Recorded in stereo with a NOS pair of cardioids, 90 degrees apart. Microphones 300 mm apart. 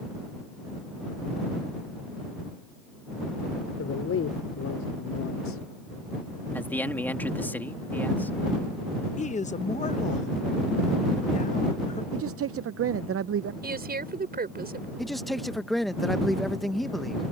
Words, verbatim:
The relief amongst the ones. Has the enemy entered the city? He asked. He is a mortal. Yeah. He just takes it for granted that I believe. He is here for the purpose of. He just takes it for granted that I believe everything he believed.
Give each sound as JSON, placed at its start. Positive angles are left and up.
{"t": 3.8, "sound": "a man speaking", "azimuth_deg": 50}
{"t": 6.5, "sound": "a man speaking", "azimuth_deg": 5}
{"t": 9.2, "sound": "a woman speaking", "azimuth_deg": 25}
{"t": 12.1, "sound": "a man speaking", "azimuth_deg": -50}
{"t": 13.6, "sound": "a woman speaking", "azimuth_deg": -30}
{"t": 15.0, "sound": "a man speaking", "azimuth_deg": 0}